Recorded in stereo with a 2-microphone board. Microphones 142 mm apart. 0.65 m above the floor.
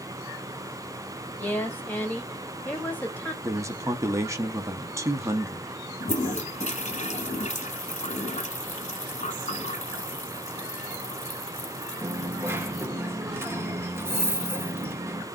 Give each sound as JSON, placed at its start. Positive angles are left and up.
{"t": 1.4, "sound": "a woman speaking", "side_deg": 15, "distance_m": 1.1}
{"t": 3.4, "sound": "a man speaking", "side_deg": -20, "distance_m": 0.7}
{"t": 6.0, "sound": "a toilet flushing", "side_deg": 55, "distance_m": 1.0}
{"t": 12.0, "sound": "a dropped coin", "side_deg": -20, "distance_m": 0.7}